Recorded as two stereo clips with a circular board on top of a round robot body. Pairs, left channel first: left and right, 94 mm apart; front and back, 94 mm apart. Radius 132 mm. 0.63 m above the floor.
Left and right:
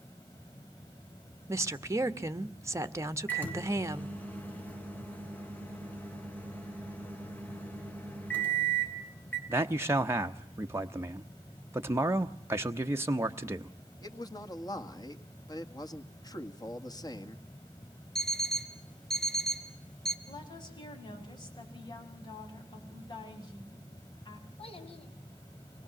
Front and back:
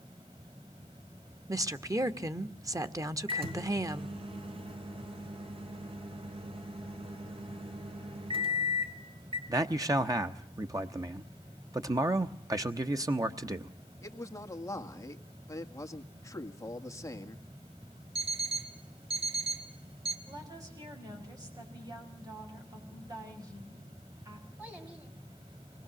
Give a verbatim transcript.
Mister Pierrekin sat down to cut the ham. "That you shall have," replied the man. "But tomorrow I shall give you some work to do." It was not a lie, but it wasn't truth all the same. Let us here notice that the young daughter of Udaiji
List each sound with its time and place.
1.5 s a woman speaking: 140° right, 1.4 m
3.3 s a microwave: 160° left, 3 m
9.5 s a man speaking: 145° right, 1.0 m
14.0 s a man speaking: 50° left, 2 m
18.1 s an alarm clock: 175° left, 2.5 m
20.3 s a woman speaking: 130° left, 6.5 m
24.6 s a child speaking: 105° left, 5 m